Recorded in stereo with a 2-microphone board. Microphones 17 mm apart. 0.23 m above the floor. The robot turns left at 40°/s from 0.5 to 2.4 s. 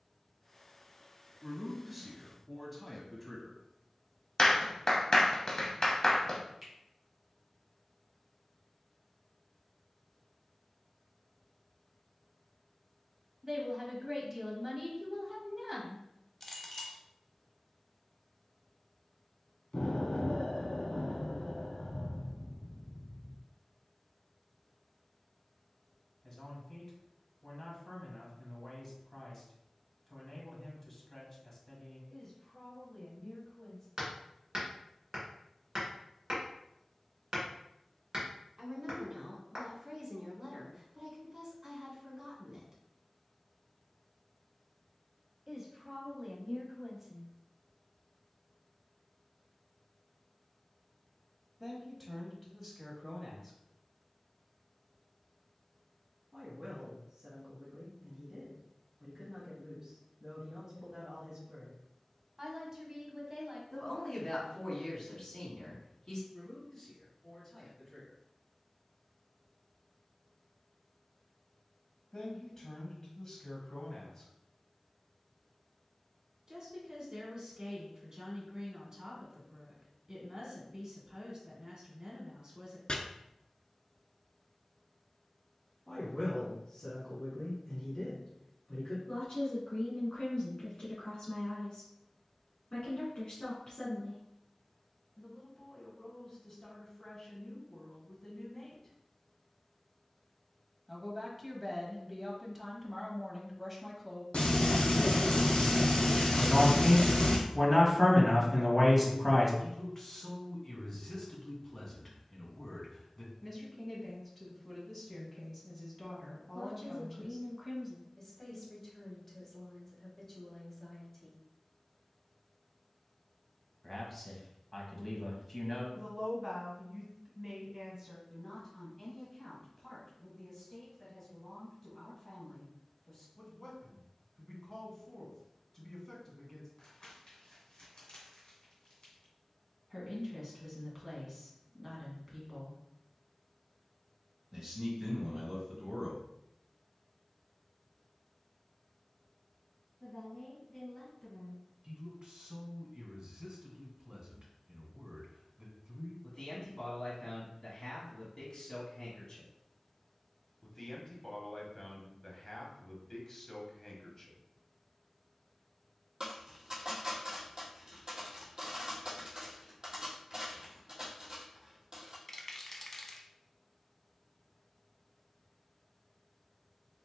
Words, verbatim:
Remove the speaker or tie up the trigger. They will have a great deal of money and you will have none. His own feet were not firm enough in the ways of Christ to enable him to stretch a steady... It is probably a mere coincidence. I remember now that phrase in your letter, but I confess I had forgotten it. It is probably a mere coincidence. Then he turned to the Scarecrow and asked. "I will," said Uncle Wiggily, and he did, but he could not get loose, though he almost pulled out all his fur. I like to read what they like. Though only about four years their senior, he's... Remove the speaker or tie up the trigger. Then he turned to the Scarecrow and asked. Just because there was skating for Johnny Green on top of the brook, it mustn't be supposed that Master Meadowmouse wasn't... "I will," said Uncle Wiggily, and he did, but he could... Blotches of green and crimson drifted across my eyes. My conductor stopped suddenly. The little boy arose to start afresh a new world with a new mate. Now go back to your bed and be up in time tomorrow morning to brush my clothes. His own feet were not firm enough in the ways of Christ. He looked so irresistibly pleasant, in a word, that... Mister King advanced to the foot of the staircase as his daughter, all unconscious... Blotches of green and crimson. His face returned to its lines of habitual anxiety. Perhaps if I could leave a few notes... With a low bow, the youth made answer. Do not on any account part with the estate that has belonged to our family for... What weapon could be called forth to be effective against... Her interest was in the place, not in the people. They sneaked in when I left the door open. The valet then left the room. He looked so irresistibly pleasant, in a word, that three... With the empty bottle I found the half of a big silk handkerchief. With the empty bottle I found the half of a big silk handkerchief.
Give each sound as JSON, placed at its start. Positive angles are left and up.
{"t": 1.4, "sound": "a man speaking", "azimuth_deg": -150, "distance_m": 1.2}
{"t": 4.4, "sound": "a clap", "side_deg": 30, "distance_m": 0.9}
{"t": 6.6, "sound": "a finger snap", "side_deg": -20, "distance_m": 1.6}
{"t": 13.4, "sound": "a woman speaking", "side_deg": -15, "distance_m": 1.2}
{"t": 16.4, "sound": "a clink", "side_deg": 20, "distance_m": 0.8}
{"t": 19.7, "sound": "an explosion", "side_deg": 60, "distance_m": 0.9}
{"t": 26.2, "sound": "a man speaking", "side_deg": 15, "distance_m": 1.6}
{"t": 32.1, "sound": "a woman speaking", "side_deg": 25, "distance_m": 1.0}
{"t": 34.0, "sound": "hammering", "side_deg": -40, "distance_m": 1.9}
{"t": 38.6, "sound": "a woman speaking", "side_deg": -35, "distance_m": 1.9}
{"t": 45.5, "sound": "a woman speaking", "side_deg": -15, "distance_m": 1.0}
{"t": 51.6, "sound": "a man speaking", "side_deg": -5, "distance_m": 1.0}
{"t": 56.3, "sound": "a man speaking", "side_deg": -30, "distance_m": 1.3}
{"t": 62.4, "sound": "a woman speaking", "side_deg": -40, "distance_m": 1.3}
{"t": 63.7, "sound": "a woman speaking", "side_deg": 30, "distance_m": 2.5}
{"t": 66.3, "sound": "a man speaking", "side_deg": 25, "distance_m": 1.7}
{"t": 72.1, "sound": "a man speaking", "side_deg": 25, "distance_m": 1.6}
{"t": 76.5, "sound": "a woman speaking", "side_deg": -40, "distance_m": 1.7}
{"t": 82.9, "sound": "chopping", "side_deg": 75, "distance_m": 0.6}
{"t": 85.9, "sound": "a man speaking", "side_deg": 25, "distance_m": 1.9}
{"t": 89.1, "sound": "a woman speaking", "side_deg": 50, "distance_m": 1.9}
{"t": 95.2, "sound": "a woman speaking", "side_deg": 15, "distance_m": 2.0}
{"t": 100.9, "sound": "a woman speaking", "side_deg": -10, "distance_m": 1.0}
{"t": 104.3, "sound": "frying", "side_deg": 75, "distance_m": 1.9}
{"t": 106.4, "sound": "a man speaking", "side_deg": -5, "distance_m": 1.7}
{"t": 109.6, "sound": "a man speaking", "side_deg": 20, "distance_m": 1.6}
{"t": 113.4, "sound": "a woman speaking", "side_deg": 5, "distance_m": 1.6}
{"t": 116.5, "sound": "a woman speaking", "side_deg": -5, "distance_m": 1.9}
{"t": 118.2, "sound": "a woman speaking", "side_deg": 20, "distance_m": 1.2}
{"t": 123.8, "sound": "a man speaking", "side_deg": 5, "distance_m": 1.1}
{"t": 125.9, "sound": "a woman speaking", "side_deg": -20, "distance_m": 1.5}
{"t": 128.3, "sound": "a woman speaking", "side_deg": 20, "distance_m": 1.1}
{"t": 133.4, "sound": "a man speaking", "side_deg": 20, "distance_m": 1.7}
{"t": 136.8, "sound": "crumpling", "side_deg": 55, "distance_m": 2.0}
{"t": 139.9, "sound": "a woman speaking", "side_deg": -10, "distance_m": 1.9}
{"t": 144.5, "sound": "a man speaking", "side_deg": -35, "distance_m": 1.9}
{"t": 150.0, "sound": "a woman speaking", "side_deg": 35, "distance_m": 1.9}
{"t": 151.8, "sound": "a man speaking", "side_deg": -55, "distance_m": 1.6}
{"t": 156.2, "sound": "a man speaking", "side_deg": 30, "distance_m": 1.5}
{"t": 160.6, "sound": "a man speaking", "side_deg": 25, "distance_m": 1.1}
{"t": 166.2, "sound": "a dropped coin", "side_deg": -35, "distance_m": 1.7}
{"t": 172.3, "sound": "a rattle", "side_deg": 15, "distance_m": 0.7}